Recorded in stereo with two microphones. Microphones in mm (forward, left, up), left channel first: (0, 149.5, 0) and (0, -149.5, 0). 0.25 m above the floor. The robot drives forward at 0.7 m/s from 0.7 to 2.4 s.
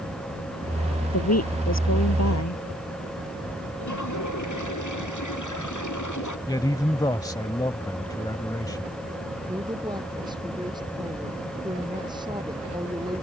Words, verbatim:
The week was going by. Yet even thus I loved them through adoration. Through the blackness we raced forward, during that Sabbath or relation.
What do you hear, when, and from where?
1.1 s a woman speaking: 55° left (ahead or behind); by 2.6 s 60° left (ahead or behind)
3.8 s a toilet flushing: 70° left (ahead or behind)
6.5 s a man speaking: 15° left (ahead or behind)
9.5 s a woman speaking: 15° right (ahead or behind)